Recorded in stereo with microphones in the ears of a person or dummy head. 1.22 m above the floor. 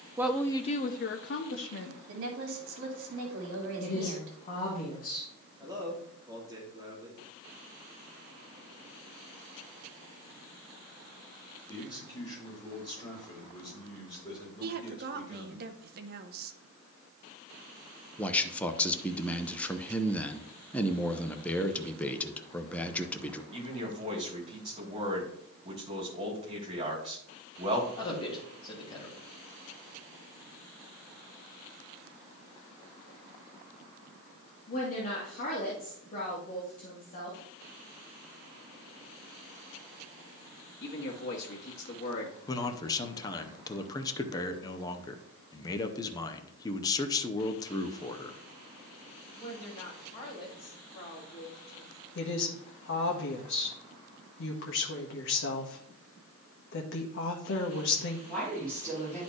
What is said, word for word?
What will you do with your accomplishment? The necklace slips snakily over his It is hand. obvious. Hello? Called Dick loudly. The execution of Lord Strafford was news that had not He had yet forgotten me begun. and everything else. Why should foxes be demanded from him, then, any more than a bear to be baited or a badger to be driven? Even your voice repeats the word which those old patriarchs... Well, have a bit, said the caterer. When they're not harlots, growled Wolf to himself. Even your voice repeats the word. Went on for some time, till the prince could bear it no longer, and made up his mind he would search the world through for her. When they're not harlots, growled Wolf to himself. It is obvious, you persuade yourself, that the author was thinking. Why are you still evading?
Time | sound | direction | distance
0.2 | a woman speaking | 10° right (ahead or behind) | 0.5 m
2.1 | a woman speaking | 75° right (ahead or behind) | 2 m
3.8 | a woman speaking | 40° left (ahead or behind) | 1.8 m
5.6 | a man speaking | 15° right (ahead or behind) | 2.5 m
11.7 | a man speaking | 25° left (ahead or behind) | 3.5 m
14.6 | a woman speaking | 55° right (ahead or behind) | 0.9 m
18.2 | a man speaking | 10° left (ahead or behind) | 0.6 m
23.5 | a man speaking | 25° right (ahead or behind) | 3 m
28.0 | a man speaking | 30° left (ahead or behind) | 1.9 m
34.7 | a woman speaking | 45° left (ahead or behind) | 1.9 m
40.8 | a man speaking | 60° left (ahead or behind) | 1.6 m
42.5 | a man speaking | 15° left (ahead or behind) | 0.6 m
49.4 | a woman speaking | 30° left (ahead or behind) | 2.5 m
52.1 | a woman speaking | 65° left (ahead or behind) | 1.5 m
58.3 | a woman speaking | 10° left (ahead or behind) | 3 m